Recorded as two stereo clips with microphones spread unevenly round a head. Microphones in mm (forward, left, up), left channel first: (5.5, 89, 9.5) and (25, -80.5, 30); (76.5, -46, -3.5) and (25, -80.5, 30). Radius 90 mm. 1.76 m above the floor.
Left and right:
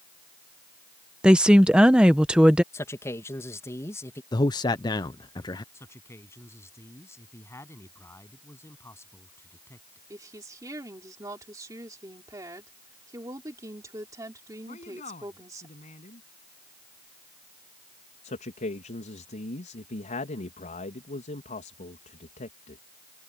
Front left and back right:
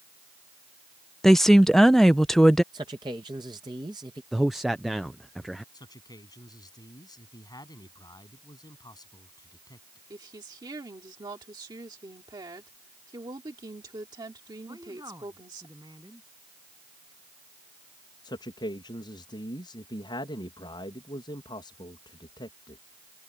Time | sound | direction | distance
1.2 | a woman speaking | 145° right | ?
2.7 | a man speaking | 175° left | ?
4.3 | a man speaking | 165° left | ?
5.7 | a man speaking | 20° left | ?
10.1 | a woman speaking | 155° right | ?
14.7 | a man speaking | 150° left | ?
18.2 | a man speaking | 45° left | ?